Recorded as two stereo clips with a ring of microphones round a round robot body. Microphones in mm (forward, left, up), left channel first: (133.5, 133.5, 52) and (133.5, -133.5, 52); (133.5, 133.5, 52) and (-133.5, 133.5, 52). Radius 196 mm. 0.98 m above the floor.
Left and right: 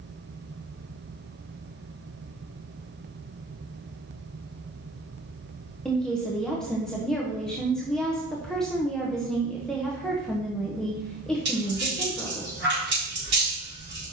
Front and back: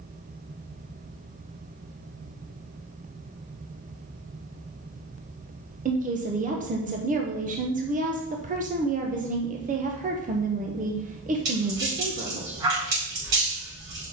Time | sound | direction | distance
5.8 | a woman speaking | 175° left | 0.9 m
11.4 | a rattle | 140° right | 4.5 m